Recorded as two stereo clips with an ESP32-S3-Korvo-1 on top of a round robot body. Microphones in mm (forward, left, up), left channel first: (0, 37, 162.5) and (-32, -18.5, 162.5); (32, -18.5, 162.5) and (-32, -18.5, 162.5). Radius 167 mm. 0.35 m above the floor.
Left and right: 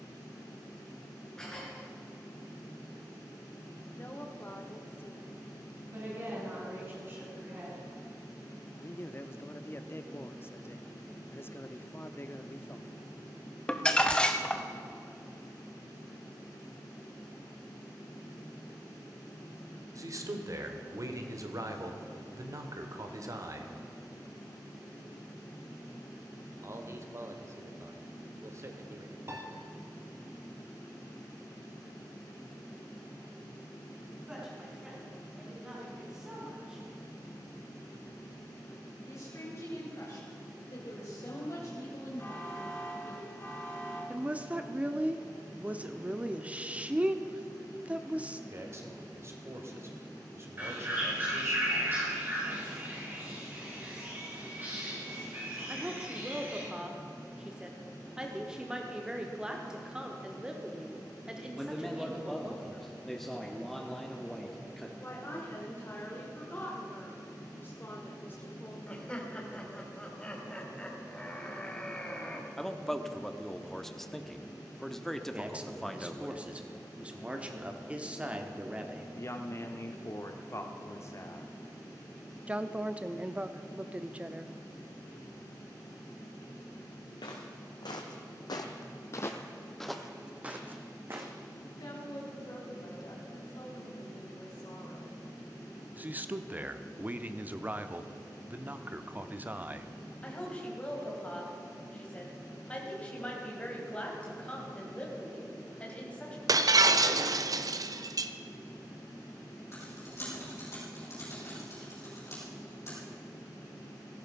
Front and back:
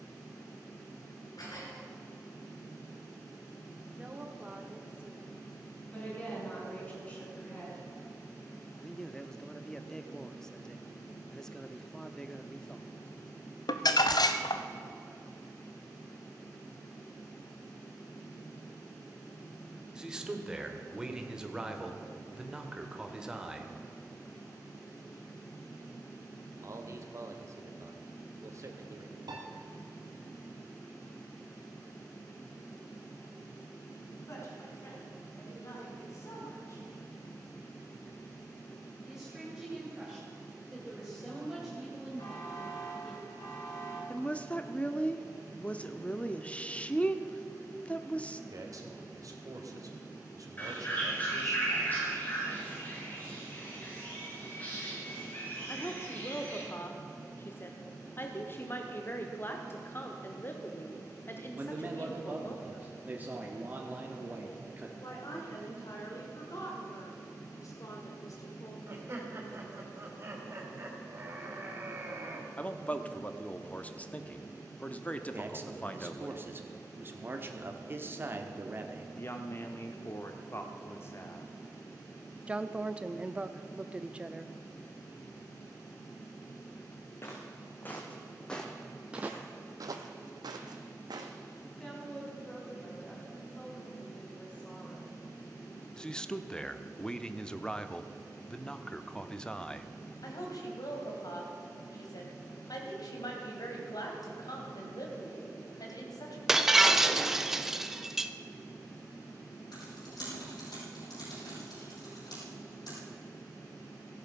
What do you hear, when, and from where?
1.4 s dishes clattering: 20° right, 5 m
3.9 s a woman speaking: 110° left, 2 m
5.9 s a woman speaking: 65° right, 6.5 m
8.8 s a man speaking: 75° left, 0.9 m
13.7 s crumpling: 15° right, 0.7 m
19.9 s a man speaking: 105° right, 2 m
26.6 s a man speaking: 155° right, 1.9 m
29.3 s a piano: 170° right, 2 m
34.3 s a woman speaking: 40° right, 4.5 m
39.0 s a woman speaking: 95° left, 2.5 m
42.2 s a buzzer: 5° left, 5 m
44.1 s a woman speaking: 60° right, 1.1 m
48.5 s a man speaking: 165° right, 2.5 m
50.6 s a bird: 60° right, 6.5 m
55.7 s a woman speaking: 45° right, 1.4 m
61.6 s a man speaking: 145° left, 1.7 m
65.0 s a woman speaking: 10° left, 2.5 m
68.9 s laughter: 135° left, 3 m
72.6 s a man speaking: 15° right, 1.2 m
75.3 s a man speaking: straight behind, 1.7 m
79.2 s a woman speaking: 35° left, 1.1 m
82.5 s a woman speaking: 145° right, 0.9 m
87.2 s footsteps: 55° left, 2 m; by 91.3 s 175° right, 1.8 m
91.6 s a woman speaking: 75° left, 4.5 m
96.0 s a man speaking: 70° right, 1.0 m
100.2 s a woman speaking: 10° right, 3 m
106.5 s breaking glass: 95° right, 0.9 m
109.7 s typing on a keyboard: 5° left, 7.5 m